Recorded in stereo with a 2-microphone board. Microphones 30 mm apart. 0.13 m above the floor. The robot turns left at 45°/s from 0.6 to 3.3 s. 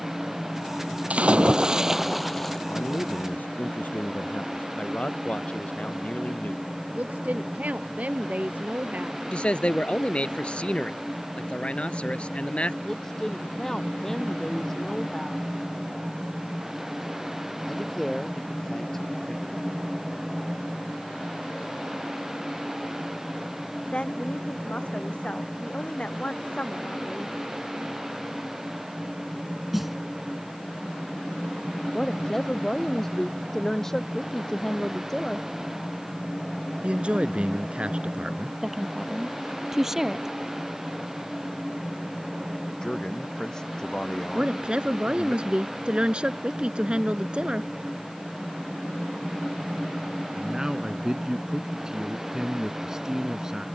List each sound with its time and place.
1.1 s a splash: 130° right; by 2.6 s 165° left
2.7 s a man speaking: 80° left; by 4.7 s 65° left (ahead or behind)
4.8 s a man speaking: 45° left (ahead or behind)
7.0 s a woman speaking: 55° right (ahead or behind)
9.3 s a man speaking: 40° left (ahead or behind)
12.8 s a woman speaking: 15° left (ahead or behind)
17.7 s a man speaking: 15° left (ahead or behind)
23.9 s a woman speaking: 40° left (ahead or behind)
29.7 s a snare drum: 5° right (ahead or behind)
31.9 s a woman speaking: 10° left (ahead or behind)
36.8 s a man speaking: 40° right (ahead or behind)
38.6 s a woman speaking: 15° right (ahead or behind)
42.8 s a man speaking: 20° left (ahead or behind)
44.4 s a woman speaking: 35° right (ahead or behind)
50.4 s a man speaking: 20° right (ahead or behind)